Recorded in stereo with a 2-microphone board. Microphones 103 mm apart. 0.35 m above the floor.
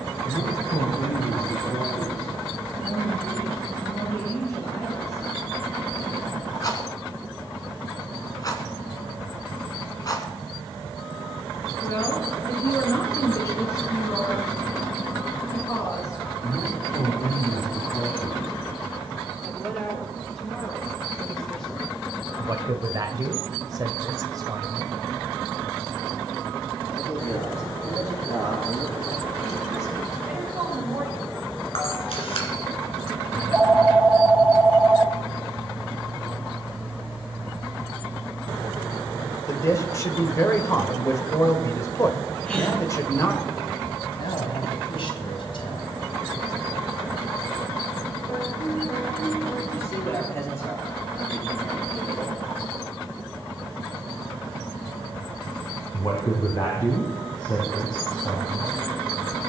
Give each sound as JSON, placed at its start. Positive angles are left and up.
{"t": 0.2, "sound": "a man speaking", "side_deg": 80, "distance_m": 6.0}
{"t": 2.8, "sound": "a woman speaking", "side_deg": 30, "distance_m": 6.0}
{"t": 6.6, "sound": "a rattle", "side_deg": 40, "distance_m": 1.8}
{"t": 11.8, "sound": "a woman speaking", "side_deg": 35, "distance_m": 4.5}
{"t": 16.4, "sound": "a man speaking", "side_deg": 40, "distance_m": 7.0}
{"t": 19.4, "sound": "a woman speaking", "side_deg": 10, "distance_m": 6.0}
{"t": 22.4, "sound": "a man speaking", "side_deg": -40, "distance_m": 1.3}
{"t": 26.9, "sound": "a man speaking", "side_deg": 30, "distance_m": 7.5}
{"t": 30.3, "sound": "a woman speaking", "side_deg": -15, "distance_m": 5.0}
{"t": 31.8, "sound": "a camera shutter", "side_deg": 70, "distance_m": 3.0}
{"t": 33.3, "sound": "a phone ringing", "side_deg": -15, "distance_m": 0.9}
{"t": 39.5, "sound": "a man speaking", "side_deg": 30, "distance_m": 1.3}
{"t": 42.5, "sound": "a gasp", "side_deg": 10, "distance_m": 3.5}
{"t": 44.1, "sound": "a man speaking", "side_deg": 55, "distance_m": 2.5}
{"t": 48.3, "sound": "a piano", "side_deg": 40, "distance_m": 8.0}
{"t": 49.7, "sound": "a man speaking", "side_deg": 30, "distance_m": 7.5}
{"t": 55.9, "sound": "a man speaking", "side_deg": 45, "distance_m": 3.0}